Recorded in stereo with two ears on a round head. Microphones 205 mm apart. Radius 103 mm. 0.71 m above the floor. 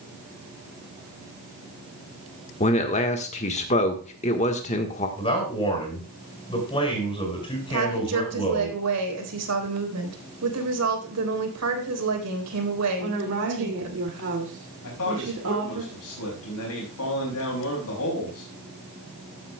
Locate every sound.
2.6 s a man speaking: 30° left (ahead or behind), 1.4 m
5.2 s a man speaking: 25° left (ahead or behind), 4.5 m
7.7 s a woman speaking: 75° right (ahead or behind), 3.5 m
13.0 s a woman speaking: 60° right (ahead or behind), 2.0 m
14.8 s a man speaking: 75° left (ahead or behind), 4.5 m